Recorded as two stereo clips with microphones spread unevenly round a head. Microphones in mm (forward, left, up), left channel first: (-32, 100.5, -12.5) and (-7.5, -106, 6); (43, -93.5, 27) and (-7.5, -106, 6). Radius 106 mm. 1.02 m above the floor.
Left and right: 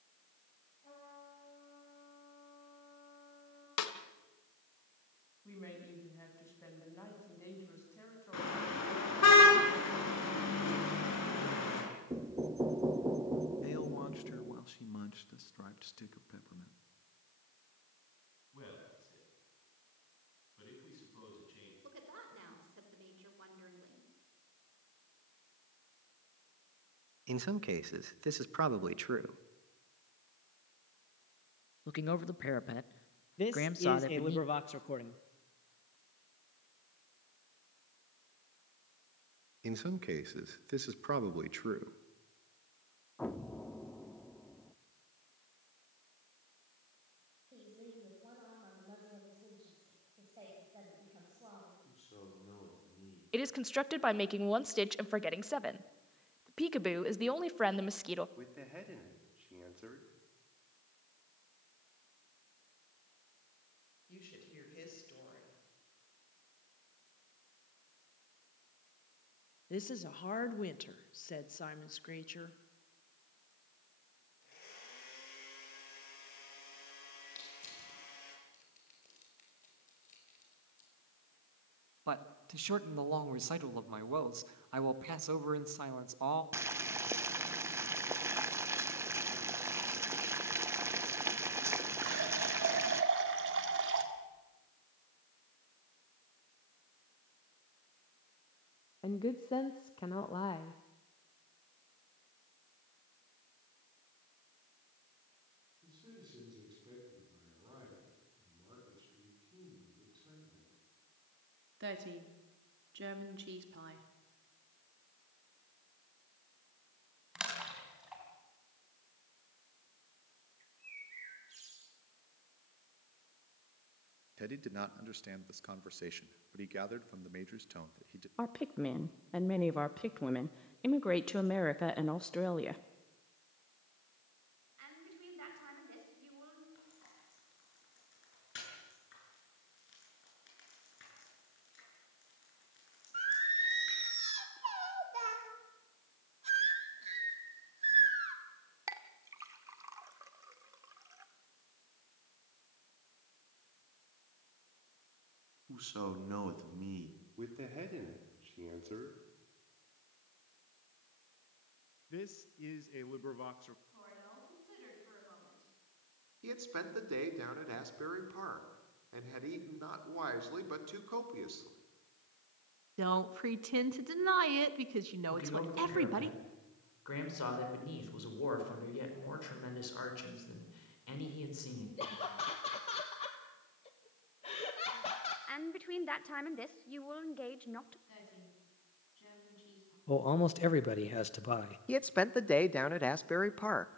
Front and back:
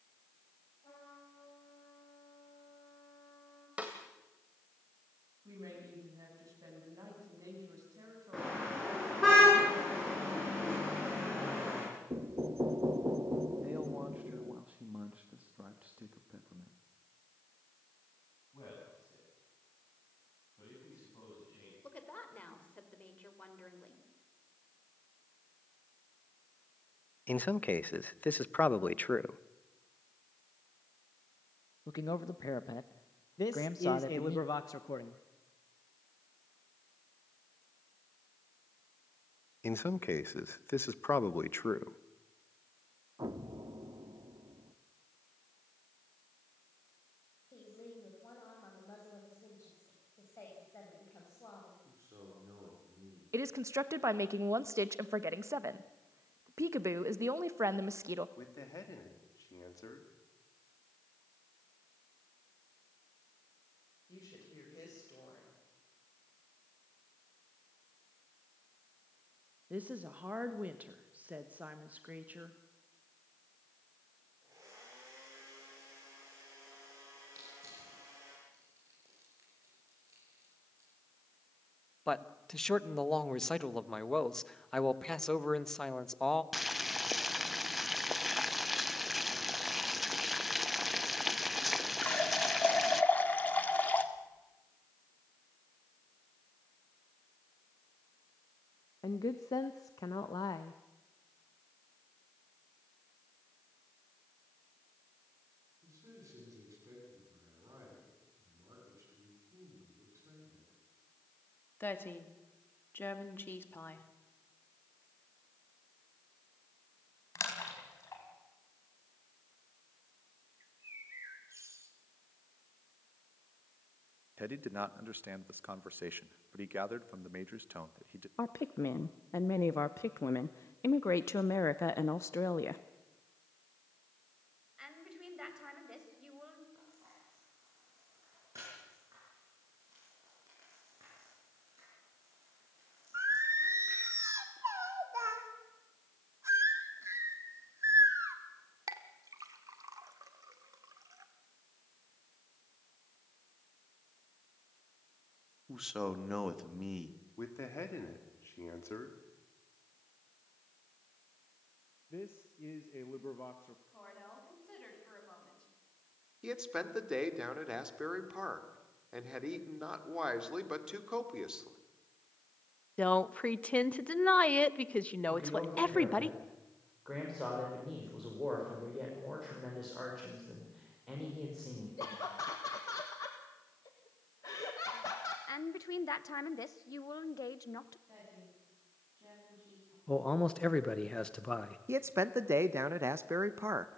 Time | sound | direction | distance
0.8 | a trumpet | 30° left | 7.5 m
3.8 | a snare drum | 105° left | 1.7 m
5.5 | a woman speaking | 175° left | 6.5 m
8.3 | a car horn | 100° left | 6.5 m
12.1 | knocking | 160° right | 0.6 m
13.6 | a man speaking | 120° left | 1.0 m
18.5 | a man speaking | 65° left | 8.5 m
21.8 | a woman speaking | 50° right | 4.5 m
27.3 | a man speaking | 50° right | 0.7 m
31.9 | a man speaking | 55° left | 0.5 m
33.4 | a man speaking | 45° left | 0.6 m
39.6 | a man speaking | 35° right | 0.7 m
43.2 | an explosion | 175° right | 0.7 m
47.5 | a woman speaking | 10° right | 5.5 m
51.9 | a man speaking | 155° left | 4 m
53.3 | a woman speaking | 170° right | 0.9 m
58.4 | a man speaking | 5° left | 2.5 m
64.1 | a woman speaking | 45° left | 5.5 m
69.7 | a woman speaking | 140° left | 1.1 m
74.4 | a blender | 145° left | 6 m
77.3 | crushing | 150° left | 5.5 m
82.1 | a man speaking | 70° right | 1.2 m
86.5 | boiling | 155° right | 0.8 m
92.0 | a running tap | 45° right | 1.9 m
94.1 | a whoosh | 35° left | 4 m
99.0 | a woman speaking | 30° left | 0.7 m
105.8 | a man speaking | 155° right | 9 m
111.8 | a woman speaking | 40° right | 2 m
117.3 | a splash | 5° left | 4.5 m
120.6 | a bird | 140° right | 2.5 m
124.4 | a man speaking | 130° right | 0.8 m
128.4 | a woman speaking | 25° left | 0.5 m
134.8 | a woman speaking | 90° right | 6 m
136.8 | frying | 130° left | 8.5 m
143.1 | singing | 145° right | 2.5 m
148.9 | a clink | 155° right | 1.3 m
155.7 | a man speaking | 90° right | 1.5 m
157.4 | a man speaking | 20° right | 1.9 m
162.1 | a man speaking | 85° left | 0.7 m
163.9 | a woman speaking | 55° right | 9 m
166.4 | a man speaking | 90° right | 2.5 m
173.0 | a woman speaking | 60° right | 1.0 m
175.3 | a man speaking | 105° left | 5 m
182.0 | laughter | 45° left | 1.1 m
185.5 | a woman speaking | 15° left | 0.7 m
188.1 | a woman speaking | 120° left | 9.5 m
190.1 | a man speaking | 110° left | 0.7 m
191.9 | a man speaking | straight behind | 0.6 m